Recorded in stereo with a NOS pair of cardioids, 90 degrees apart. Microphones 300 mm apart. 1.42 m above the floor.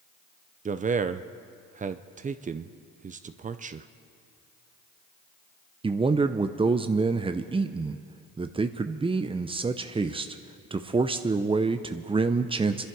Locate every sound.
0.7 s a man speaking: 25° right, 0.5 m
5.8 s a man speaking: 20° right, 0.6 m